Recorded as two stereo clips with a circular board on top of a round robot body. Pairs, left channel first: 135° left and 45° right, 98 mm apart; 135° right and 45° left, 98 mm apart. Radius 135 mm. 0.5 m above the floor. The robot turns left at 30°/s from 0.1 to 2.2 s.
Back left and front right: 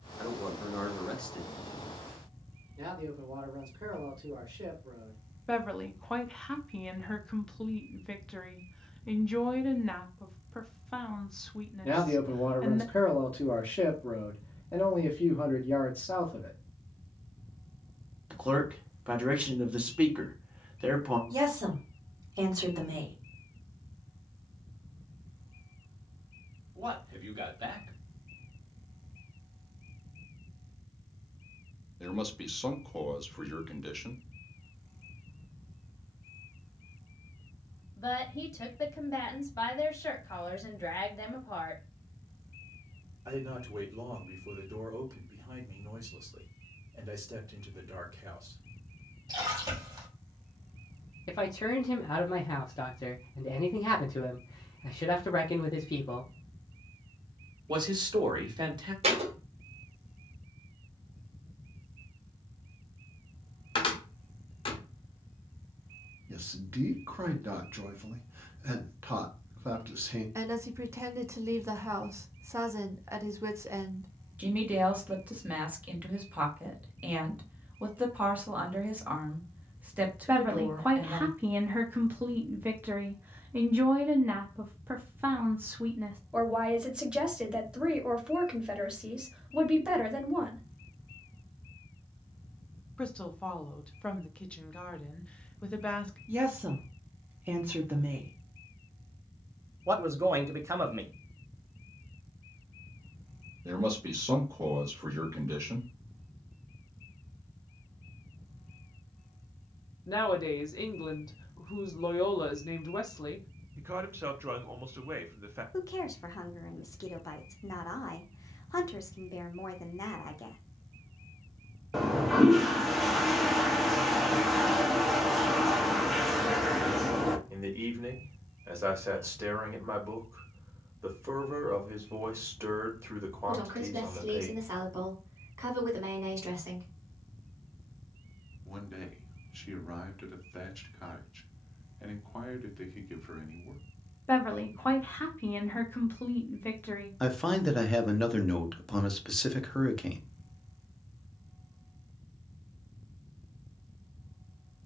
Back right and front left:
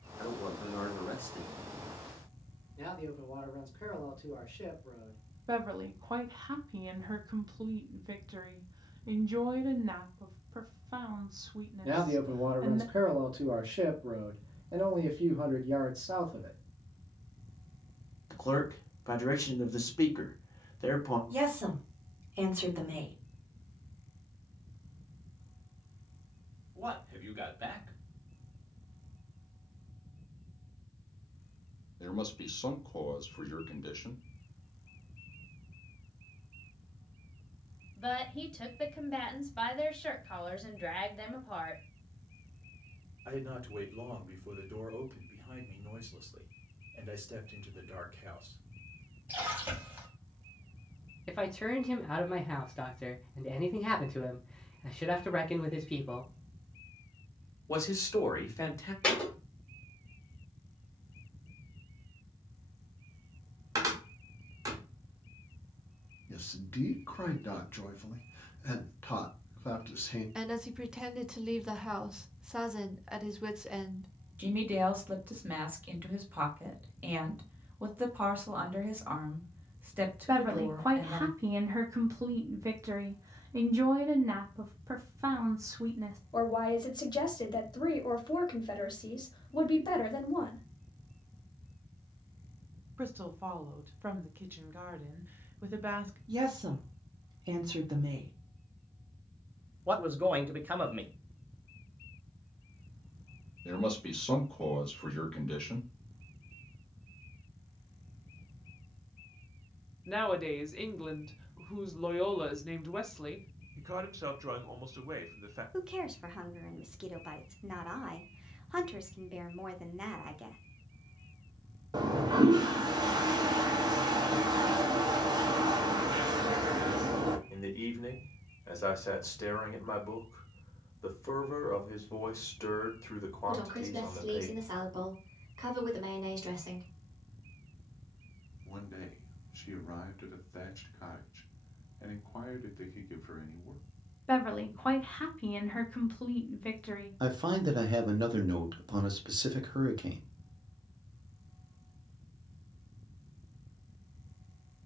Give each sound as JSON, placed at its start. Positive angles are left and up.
{"t": 0.2, "sound": "a man speaking", "azimuth_deg": -130, "distance_m": 1.2}
{"t": 2.8, "sound": "a man speaking", "azimuth_deg": -75, "distance_m": 1.5}
{"t": 5.5, "sound": "a woman speaking", "azimuth_deg": 55, "distance_m": 0.8}
{"t": 11.8, "sound": "a man speaking", "azimuth_deg": 70, "distance_m": 0.9}
{"t": 18.3, "sound": "a man speaking", "azimuth_deg": -115, "distance_m": 1.2}
{"t": 21.3, "sound": "a woman speaking", "azimuth_deg": -15, "distance_m": 1.7}
{"t": 26.8, "sound": "a man speaking", "azimuth_deg": -15, "distance_m": 1.6}
{"t": 32.0, "sound": "a man speaking", "azimuth_deg": -135, "distance_m": 0.9}
{"t": 38.0, "sound": "a woman speaking", "azimuth_deg": 150, "distance_m": 1.4}
{"t": 43.2, "sound": "a man speaking", "azimuth_deg": -10, "distance_m": 1.6}
{"t": 49.3, "sound": "a splash", "azimuth_deg": -15, "distance_m": 1.8}
{"t": 51.3, "sound": "a man speaking", "azimuth_deg": 145, "distance_m": 0.8}
{"t": 57.7, "sound": "a man speaking", "azimuth_deg": -80, "distance_m": 1.3}
{"t": 59.0, "sound": "a thud", "azimuth_deg": -55, "distance_m": 1.2}
{"t": 63.8, "sound": "a cupboard door", "azimuth_deg": 100, "distance_m": 0.7}
{"t": 66.3, "sound": "a man speaking", "azimuth_deg": -90, "distance_m": 1.1}
{"t": 70.3, "sound": "a woman speaking", "azimuth_deg": -30, "distance_m": 0.7}
{"t": 74.4, "sound": "a woman speaking", "azimuth_deg": 5, "distance_m": 1.2}
{"t": 80.3, "sound": "a woman speaking", "azimuth_deg": 10, "distance_m": 0.7}
{"t": 86.3, "sound": "a woman speaking", "azimuth_deg": -120, "distance_m": 1.3}
{"t": 93.0, "sound": "a woman speaking", "azimuth_deg": 75, "distance_m": 0.8}
{"t": 96.3, "sound": "a woman speaking", "azimuth_deg": 20, "distance_m": 0.8}
{"t": 99.9, "sound": "a man speaking", "azimuth_deg": -10, "distance_m": 0.8}
{"t": 103.7, "sound": "a man speaking", "azimuth_deg": -60, "distance_m": 1.1}
{"t": 110.1, "sound": "a woman speaking", "azimuth_deg": 140, "distance_m": 0.7}
{"t": 113.8, "sound": "a man speaking", "azimuth_deg": 10, "distance_m": 0.8}
{"t": 115.7, "sound": "a woman speaking", "azimuth_deg": 125, "distance_m": 0.9}
{"t": 121.9, "sound": "a toilet flushing", "azimuth_deg": 45, "distance_m": 0.8}
{"t": 127.5, "sound": "a man speaking", "azimuth_deg": -95, "distance_m": 1.5}
{"t": 133.5, "sound": "a woman speaking", "azimuth_deg": 5, "distance_m": 1.9}
{"t": 138.7, "sound": "a man speaking", "azimuth_deg": -140, "distance_m": 1.3}
{"t": 144.3, "sound": "a woman speaking", "azimuth_deg": 170, "distance_m": 1.1}
{"t": 147.2, "sound": "a man speaking", "azimuth_deg": 50, "distance_m": 0.8}